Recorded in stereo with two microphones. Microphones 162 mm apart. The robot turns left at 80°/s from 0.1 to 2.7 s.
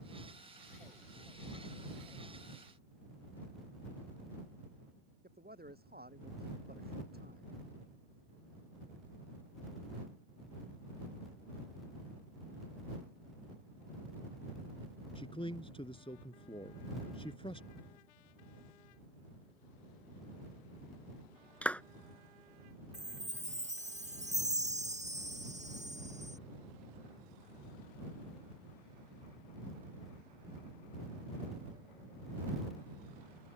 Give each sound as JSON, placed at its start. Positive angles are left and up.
{"t": 5.2, "sound": "a man speaking", "side_deg": -75}
{"t": 15.2, "sound": "a man speaking", "side_deg": 35}
{"t": 21.6, "sound": "a clap", "side_deg": 10}
{"t": 22.9, "sound": "a chime", "side_deg": -45}